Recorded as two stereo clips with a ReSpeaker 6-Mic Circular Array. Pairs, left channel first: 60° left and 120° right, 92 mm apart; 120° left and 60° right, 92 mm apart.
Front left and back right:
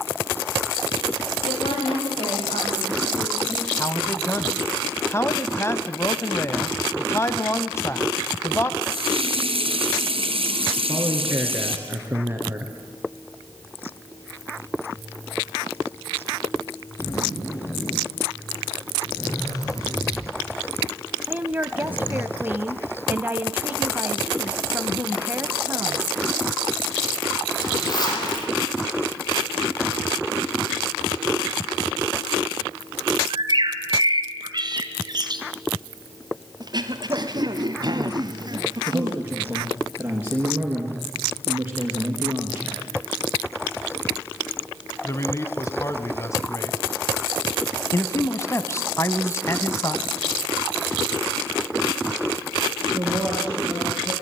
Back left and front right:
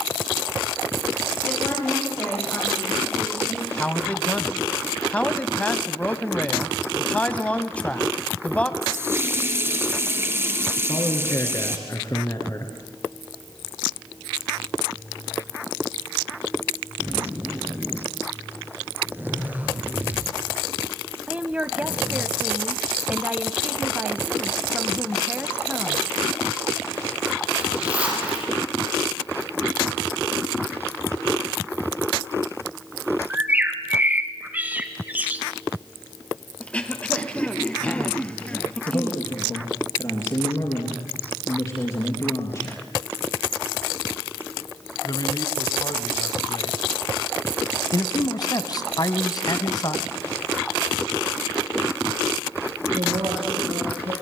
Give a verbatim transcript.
How had they done it? How had they passed the broken rail, the ties along the track, the box? The following paragraphs are from that article. I am your guest, fair queen, and I entreat you by a priest from whom prayers come. The release was hardly less great. In a few more steps, I was at his side.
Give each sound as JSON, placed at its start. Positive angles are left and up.
{"t": 1.4, "sound": "a woman speaking", "azimuth_deg": 50, "distance_m": 9.0}
{"t": 3.8, "sound": "a man speaking", "azimuth_deg": 60, "distance_m": 1.3}
{"t": 8.8, "sound": "a running tap", "azimuth_deg": -125, "distance_m": 2.5}
{"t": 10.8, "sound": "a man speaking", "azimuth_deg": 175, "distance_m": 2.5}
{"t": 17.0, "sound": "a zipper", "azimuth_deg": 10, "distance_m": 3.0}
{"t": 21.3, "sound": "a woman speaking", "azimuth_deg": -105, "distance_m": 1.1}
{"t": 27.6, "sound": "a zipper", "azimuth_deg": 15, "distance_m": 9.0}
{"t": 33.3, "sound": "a bird", "azimuth_deg": -125, "distance_m": 1.9}
{"t": 36.6, "sound": "throat clearing", "azimuth_deg": -165, "distance_m": 1.9}
{"t": 38.8, "sound": "a man speaking", "azimuth_deg": 170, "distance_m": 3.5}
{"t": 45.0, "sound": "a man speaking", "azimuth_deg": 105, "distance_m": 1.8}
{"t": 47.9, "sound": "a man speaking", "azimuth_deg": 105, "distance_m": 1.3}
{"t": 52.9, "sound": "a woman speaking", "azimuth_deg": -40, "distance_m": 7.0}